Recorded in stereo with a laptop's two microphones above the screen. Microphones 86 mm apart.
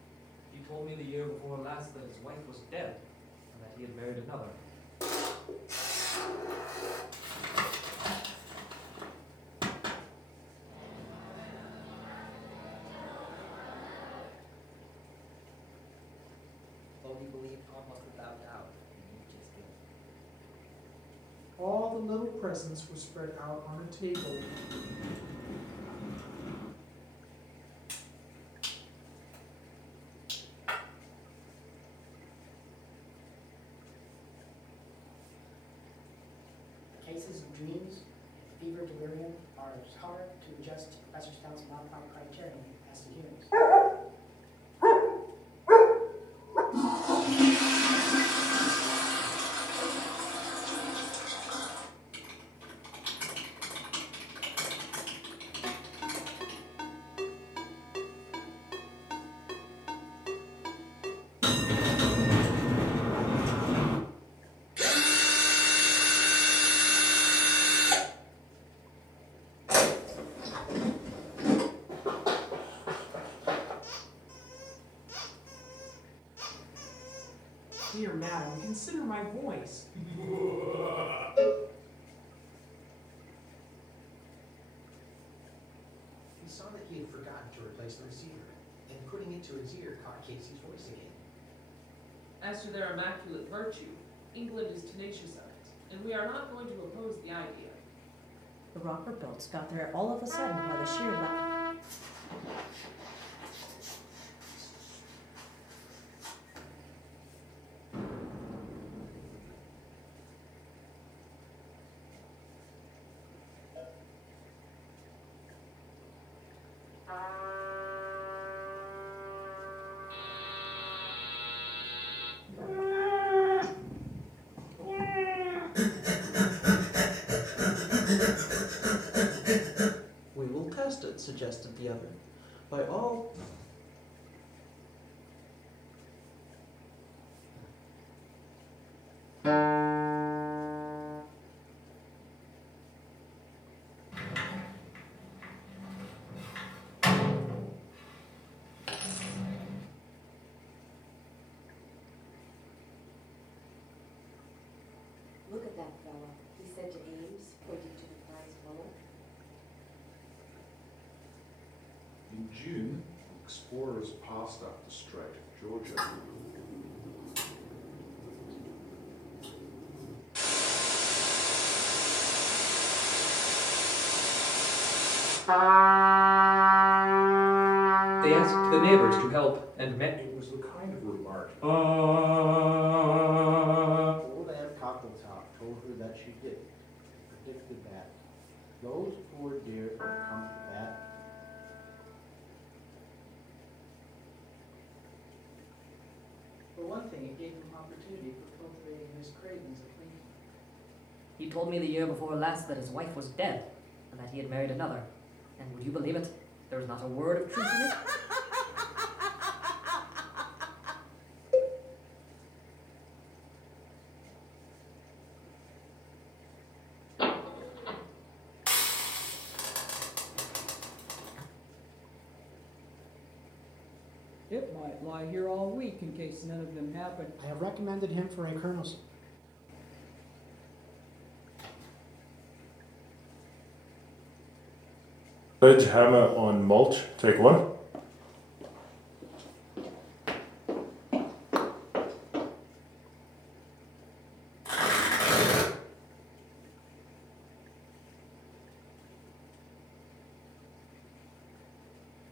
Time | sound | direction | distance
0.5 | a man speaking | 20° left (ahead or behind) | 1.9 m
5.0 | a camera shutter | 35° left (ahead or behind) | 0.7 m
7.1 | tapping | 75° right (ahead or behind) | 1.3 m
10.6 | a microwave | 50° right (ahead or behind) | 1.4 m
17.0 | a man speaking | 20° right (ahead or behind) | 0.8 m
21.6 | a woman speaking | 55° right (ahead or behind) | 1.2 m
24.1 | a bell | 40° left (ahead or behind) | 0.7 m
27.9 | a finger snap | 15° right (ahead or behind) | 2.5 m
30.7 | breaking glass | 20° right (ahead or behind) | 1.8 m
36.9 | a man speaking | 25° left (ahead or behind) | 2.5 m
43.5 | a dog barking | 25° left (ahead or behind) | 0.6 m
46.7 | a toilet flushing | 5° right (ahead or behind) | 1.3 m
52.1 | writing | 20° right (ahead or behind) | 1.8 m
55.6 | a ringtone | 10° right (ahead or behind) | 1.2 m
61.4 | a bell | 30° right (ahead or behind) | 1.3 m
64.8 | a drill | 10° right (ahead or behind) | 1.2 m
69.7 | chewing | 30° right (ahead or behind) | 1.8 m
71.9 | running footsteps | 40° right (ahead or behind) | 1.5 m
73.8 | a squeak | 25° left (ahead or behind) | 0.5 m
77.9 | a woman speaking | 5° right (ahead or behind) | 1.4 m
79.9 | laughter | 65° right (ahead or behind) | 1.7 m
81.4 | a cowbell | 10° right (ahead or behind) | 2 m
86.4 | a man speaking | 40° right (ahead or behind) | 1.5 m
92.4 | a woman speaking | 60° right (ahead or behind) | 1.6 m
98.8 | a woman speaking | 40° right (ahead or behind) | 0.6 m
100.3 | a trumpet | 50° right (ahead or behind) | 0.5 m
101.8 | a squeak | 45° left (ahead or behind) | 1.4 m
107.9 | an explosion | 5° right (ahead or behind) | 2.5 m
113.8 | a cowbell | 60° right (ahead or behind) | 1.3 m
117.1 | a trumpet | 25° left (ahead or behind) | 2.5 m
120.1 | a buzzer | 25° right (ahead or behind) | 1.3 m
122.4 | a cat meowing | 30° right (ahead or behind) | 0.7 m
125.8 | breathing | 40° right (ahead or behind) | 1.2 m
130.3 | a woman speaking | 50° left (ahead or behind) | 0.8 m
133.3 | an explosion | 5° left (ahead or behind) | 0.6 m
137.6 | a drawer | 55° right (ahead or behind) | 0.7 m
139.4 | a guitar | 15° right (ahead or behind) | 2.5 m
144.1 | a sliding door | 5° left (ahead or behind) | 1.2 m
148.9 | a dropped coin | 20° left (ahead or behind) | 0.6 m
155.5 | a woman speaking | centre (ahead or behind) | 2 m
162.3 | a man speaking | 25° left (ahead or behind) | 2.5 m
165.8 | a pop | 10° left (ahead or behind) | 1.9 m
170.3 | a hiss | 10° left (ahead or behind) | 2.0 m
175.5 | a trumpet | 55° right (ahead or behind) | 1.3 m
178.2 | a man speaking | 25° left (ahead or behind) | 2 m
180.2 | a man speaking | centre (ahead or behind) | 1.8 m
181.6 | singing | 5° right (ahead or behind) | 2 m
184.2 | a man speaking | 35° right (ahead or behind) | 1.0 m
190.0 | a piano | 25° left (ahead or behind) | 2.5 m
196.8 | a man speaking | 20° left (ahead or behind) | 1.5 m
201.4 | a man speaking | 25° right (ahead or behind) | 0.8 m
207.5 | laughter | 30° right (ahead or behind) | 0.5 m
211.5 | a cowbell | 40° right (ahead or behind) | 0.9 m
217.2 | a door slam | 60° left (ahead or behind) | 0.8 m
218.7 | frying | 15° left (ahead or behind) | 0.7 m
224.5 | a woman speaking | 20° right (ahead or behind) | 0.6 m
227.4 | a man speaking | 60° right (ahead or behind) | 0.6 m
231.6 | a splash | 25° left (ahead or behind) | 2.5 m
235.6 | hammering | 60° right (ahead or behind) | 0.5 m
237.9 | running footsteps | centre (ahead or behind) | 1.0 m
241.6 | a clap | 15° right (ahead or behind) | 0.7 m
244.7 | tearing paper | 40° left (ahead or behind) | 1.3 m